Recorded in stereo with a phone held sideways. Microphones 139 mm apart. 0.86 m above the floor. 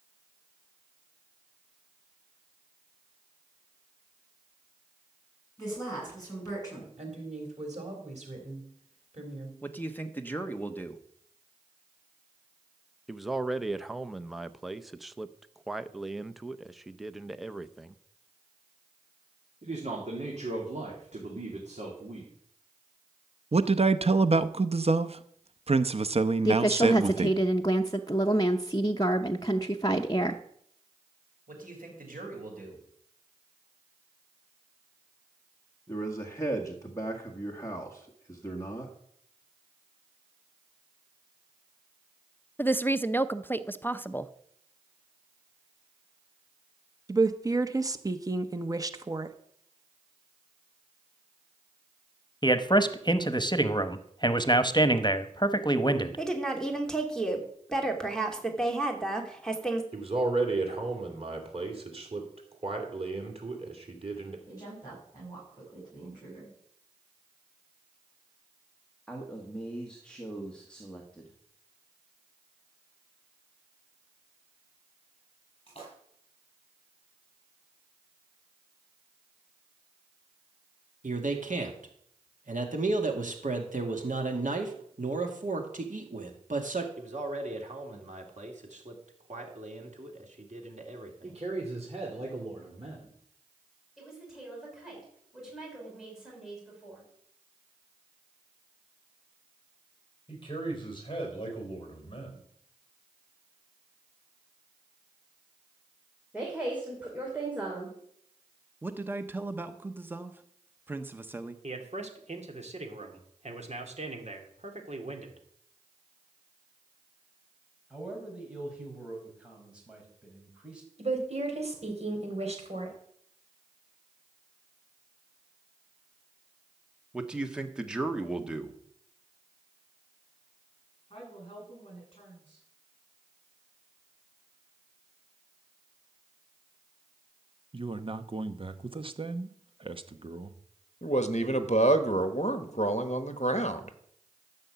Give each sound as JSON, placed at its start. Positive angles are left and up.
{"t": 5.6, "sound": "a woman speaking", "side_deg": 25, "distance_m": 9.5}
{"t": 7.0, "sound": "a woman speaking", "side_deg": -50, "distance_m": 3.5}
{"t": 9.6, "sound": "a man speaking", "side_deg": 10, "distance_m": 1.0}
{"t": 13.1, "sound": "a man speaking", "side_deg": 0, "distance_m": 0.6}
{"t": 19.6, "sound": "a man speaking", "side_deg": -55, "distance_m": 2.5}
{"t": 23.5, "sound": "a man speaking", "side_deg": -45, "distance_m": 0.7}
{"t": 26.4, "sound": "a woman speaking", "side_deg": 30, "distance_m": 0.6}
{"t": 31.5, "sound": "a man speaking", "side_deg": -80, "distance_m": 4.5}
{"t": 35.9, "sound": "a man speaking", "side_deg": 20, "distance_m": 1.7}
{"t": 42.6, "sound": "a woman speaking", "side_deg": 15, "distance_m": 0.5}
{"t": 47.1, "sound": "a woman speaking", "side_deg": -25, "distance_m": 0.8}
{"t": 52.4, "sound": "a man speaking", "side_deg": 30, "distance_m": 0.8}
{"t": 56.2, "sound": "a woman speaking", "side_deg": 5, "distance_m": 2.5}
{"t": 59.9, "sound": "a man speaking", "side_deg": -40, "distance_m": 2.5}
{"t": 64.5, "sound": "a woman speaking", "side_deg": 25, "distance_m": 7.0}
{"t": 69.1, "sound": "a man speaking", "side_deg": 5, "distance_m": 1.7}
{"t": 75.7, "sound": "a splash", "side_deg": 40, "distance_m": 6.0}
{"t": 81.0, "sound": "a man speaking", "side_deg": -65, "distance_m": 2.0}
{"t": 87.0, "sound": "a man speaking", "side_deg": -55, "distance_m": 2.5}
{"t": 91.2, "sound": "a man speaking", "side_deg": -50, "distance_m": 3.0}
{"t": 94.0, "sound": "a woman speaking", "side_deg": 0, "distance_m": 6.5}
{"t": 100.3, "sound": "a man speaking", "side_deg": 35, "distance_m": 5.0}
{"t": 106.3, "sound": "a woman speaking", "side_deg": -10, "distance_m": 3.0}
{"t": 108.8, "sound": "a man speaking", "side_deg": -15, "distance_m": 0.9}
{"t": 111.6, "sound": "a man speaking", "side_deg": -50, "distance_m": 2.0}
{"t": 117.9, "sound": "a man speaking", "side_deg": -10, "distance_m": 4.5}
{"t": 121.0, "sound": "a woman speaking", "side_deg": -50, "distance_m": 3.5}
{"t": 127.1, "sound": "a man speaking", "side_deg": -5, "distance_m": 1.4}
{"t": 131.1, "sound": "a woman speaking", "side_deg": 40, "distance_m": 9.0}
{"t": 137.7, "sound": "a man speaking", "side_deg": -40, "distance_m": 0.9}
{"t": 141.0, "sound": "a man speaking", "side_deg": 50, "distance_m": 1.2}